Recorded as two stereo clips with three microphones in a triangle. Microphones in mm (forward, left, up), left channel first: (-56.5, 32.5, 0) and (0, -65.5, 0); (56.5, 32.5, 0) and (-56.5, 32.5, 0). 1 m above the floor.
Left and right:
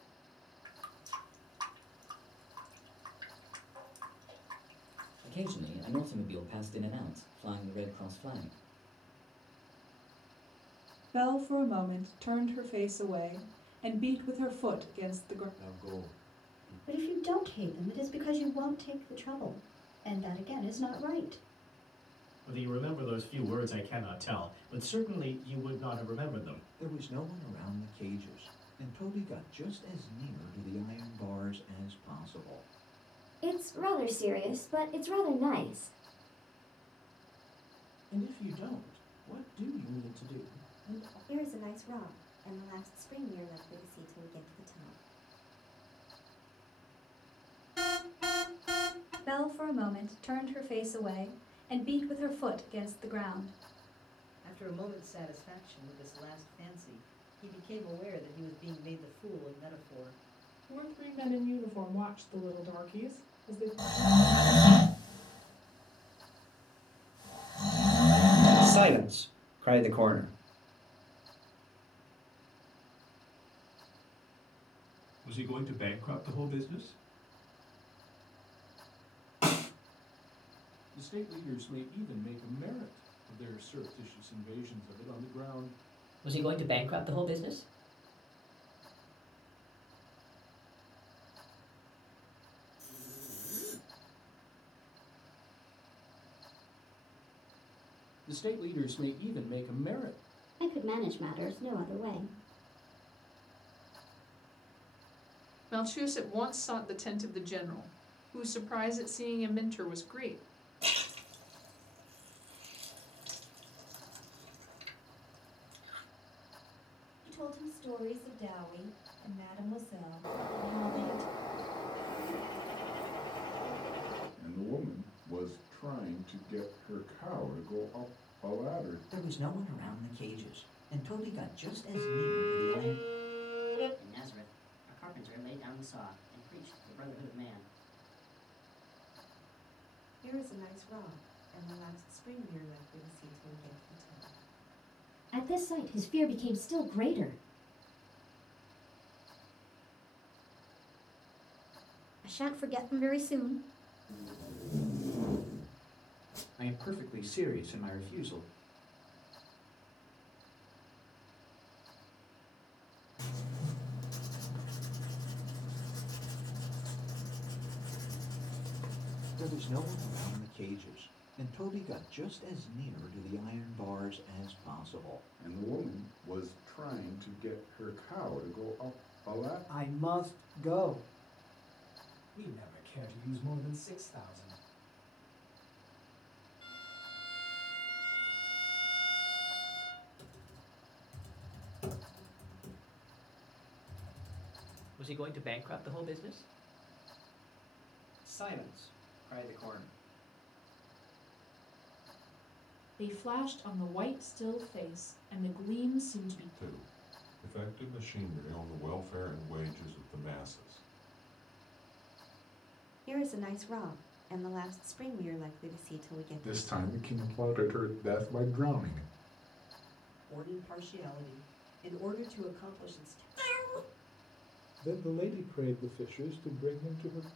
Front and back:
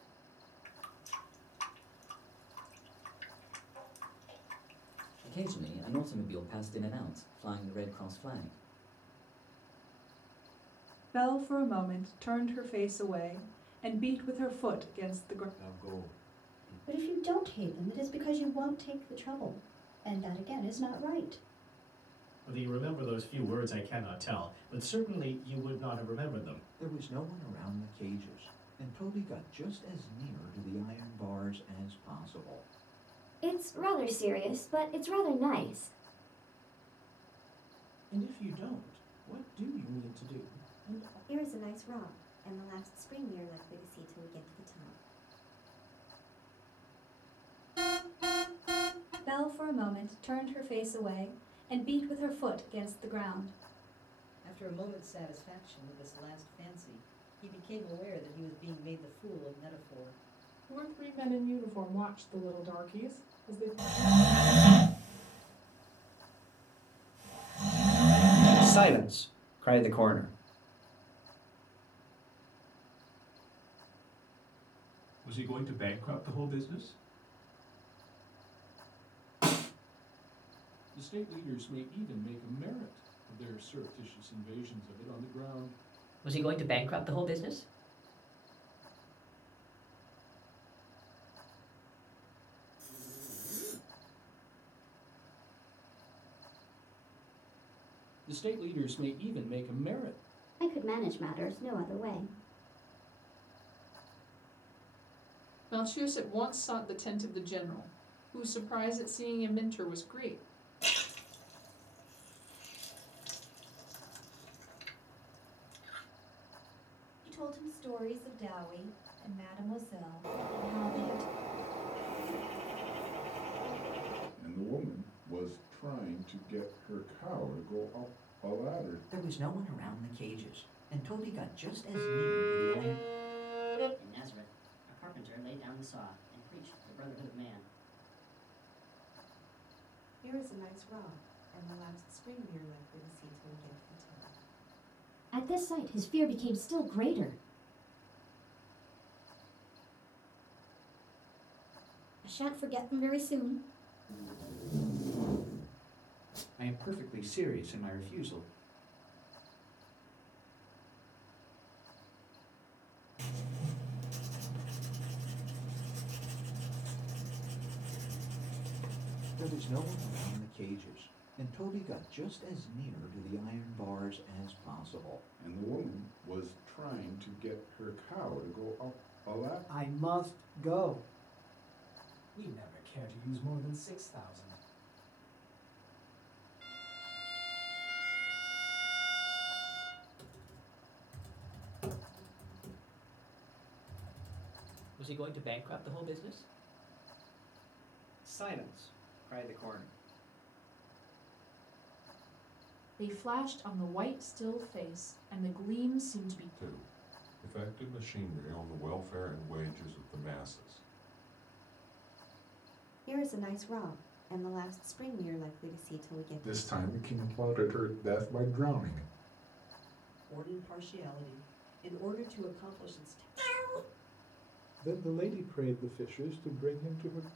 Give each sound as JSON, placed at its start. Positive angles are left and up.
{"t": 0.7, "sound": "a running tap", "azimuth_deg": -10, "distance_m": 0.5}
{"t": 5.2, "sound": "a man speaking", "azimuth_deg": -60, "distance_m": 0.7}
{"t": 11.1, "sound": "a woman speaking", "azimuth_deg": -80, "distance_m": 0.5}
{"t": 15.6, "sound": "a man speaking", "azimuth_deg": -55, "distance_m": 0.8}
{"t": 16.9, "sound": "a woman speaking", "azimuth_deg": 125, "distance_m": 1.7}
{"t": 22.5, "sound": "a man speaking", "azimuth_deg": 125, "distance_m": 1.7}
{"t": 26.8, "sound": "a man speaking", "azimuth_deg": 115, "distance_m": 1.4}
{"t": 33.4, "sound": "a woman speaking", "azimuth_deg": -115, "distance_m": 0.6}
{"t": 38.1, "sound": "a woman speaking", "azimuth_deg": 165, "distance_m": 0.6}
{"t": 41.3, "sound": "a woman speaking", "azimuth_deg": 60, "distance_m": 1.1}
{"t": 47.8, "sound": "an alarm", "azimuth_deg": -150, "distance_m": 0.8}
{"t": 49.3, "sound": "a woman speaking", "azimuth_deg": -160, "distance_m": 1.0}
{"t": 54.4, "sound": "a man speaking", "azimuth_deg": 40, "distance_m": 1.1}
{"t": 60.7, "sound": "a woman speaking", "azimuth_deg": 135, "distance_m": 1.6}
{"t": 63.8, "sound": "snoring", "azimuth_deg": 175, "distance_m": 0.5}
{"t": 68.6, "sound": "a man speaking", "azimuth_deg": -35, "distance_m": 0.5}
{"t": 75.2, "sound": "a man speaking", "azimuth_deg": 120, "distance_m": 1.5}
{"t": 79.4, "sound": "a snare drum", "azimuth_deg": 125, "distance_m": 1.7}
{"t": 80.9, "sound": "a man speaking", "azimuth_deg": -175, "distance_m": 1.5}
{"t": 86.2, "sound": "a man speaking", "azimuth_deg": -100, "distance_m": 0.7}
{"t": 92.8, "sound": "a zipper", "azimuth_deg": 105, "distance_m": 1.3}
{"t": 98.3, "sound": "a man speaking", "azimuth_deg": 170, "distance_m": 0.6}
{"t": 100.6, "sound": "a woman speaking", "azimuth_deg": -60, "distance_m": 0.6}
{"t": 105.7, "sound": "a woman speaking", "azimuth_deg": 35, "distance_m": 0.5}
{"t": 110.8, "sound": "a splash", "azimuth_deg": -30, "distance_m": 0.5}
{"t": 117.2, "sound": "a woman speaking", "azimuth_deg": 100, "distance_m": 1.1}
{"t": 120.2, "sound": "a bird", "azimuth_deg": 170, "distance_m": 0.7}
{"t": 124.4, "sound": "a man speaking", "azimuth_deg": -155, "distance_m": 1.0}
{"t": 129.1, "sound": "a man speaking", "azimuth_deg": 105, "distance_m": 1.0}
{"t": 131.9, "sound": "a violin", "azimuth_deg": 115, "distance_m": 1.2}
{"t": 134.0, "sound": "a man speaking", "azimuth_deg": -175, "distance_m": 1.7}
{"t": 140.2, "sound": "a woman speaking", "azimuth_deg": 140, "distance_m": 1.5}
{"t": 145.3, "sound": "a woman speaking", "azimuth_deg": 130, "distance_m": 1.8}
{"t": 152.2, "sound": "a woman speaking", "azimuth_deg": -145, "distance_m": 0.6}
{"t": 154.1, "sound": "tape being pulled", "azimuth_deg": 60, "distance_m": 0.5}
{"t": 156.6, "sound": "a man speaking", "azimuth_deg": 175, "distance_m": 1.1}
{"t": 163.2, "sound": "writing", "azimuth_deg": 180, "distance_m": 0.6}
{"t": 169.4, "sound": "a man speaking", "azimuth_deg": 135, "distance_m": 1.0}
{"t": 175.4, "sound": "a man speaking", "azimuth_deg": 180, "distance_m": 0.8}
{"t": 179.7, "sound": "a man speaking", "azimuth_deg": 150, "distance_m": 0.6}
{"t": 182.3, "sound": "a man speaking", "azimuth_deg": 125, "distance_m": 1.6}
{"t": 186.6, "sound": "a violin", "azimuth_deg": 85, "distance_m": 0.6}
{"t": 190.2, "sound": "typing on a keyboard", "azimuth_deg": 100, "distance_m": 1.0}
{"t": 195.0, "sound": "a man speaking", "azimuth_deg": -140, "distance_m": 0.6}
{"t": 198.2, "sound": "a man speaking", "azimuth_deg": 155, "distance_m": 1.5}
{"t": 203.0, "sound": "a woman speaking", "azimuth_deg": 120, "distance_m": 0.8}
{"t": 206.6, "sound": "a man speaking", "azimuth_deg": 130, "distance_m": 1.7}
{"t": 213.1, "sound": "a woman speaking", "azimuth_deg": 20, "distance_m": 0.6}
{"t": 216.4, "sound": "a man speaking", "azimuth_deg": -135, "distance_m": 0.6}
{"t": 220.3, "sound": "a man speaking", "azimuth_deg": -175, "distance_m": 1.5}
{"t": 223.4, "sound": "a cat meowing", "azimuth_deg": 160, "distance_m": 1.1}
{"t": 224.8, "sound": "a man speaking", "azimuth_deg": 145, "distance_m": 1.1}